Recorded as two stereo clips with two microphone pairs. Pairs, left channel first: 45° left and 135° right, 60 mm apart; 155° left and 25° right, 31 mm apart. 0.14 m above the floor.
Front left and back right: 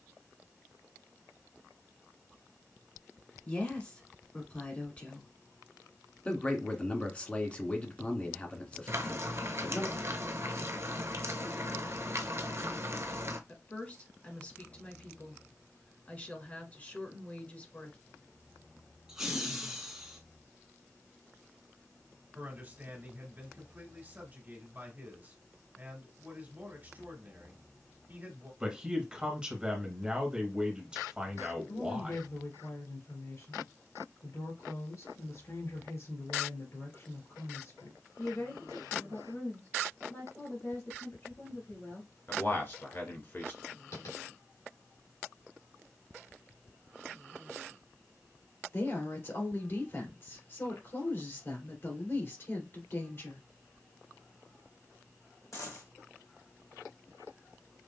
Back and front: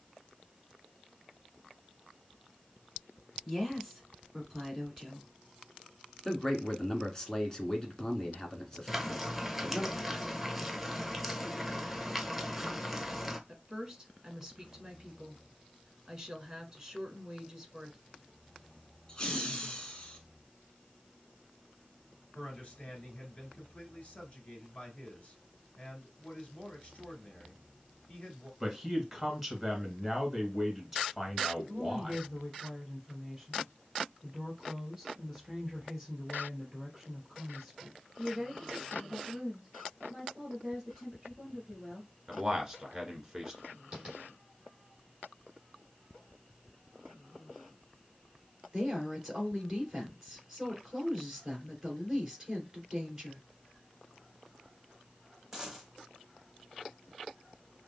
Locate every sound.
3.5 s a woman speaking: 70° left, 1.7 m
6.2 s a man speaking: 100° left, 1.2 m
8.9 s frying: 110° right, 0.8 m
13.5 s a woman speaking: 25° left, 1.4 m
19.1 s laughter: 170° left, 1.1 m
22.4 s a man speaking: straight behind, 2 m
28.6 s a man speaking: 115° right, 1.5 m
31.7 s a woman speaking: 45° left, 2.5 m
38.2 s a woman speaking: 65° left, 2 m
42.3 s a man speaking: 40° left, 1.4 m
43.9 s tapping: 45° left, 2.5 m
48.7 s a woman speaking: 50° left, 2 m
55.5 s a dropped coin: 50° left, 3 m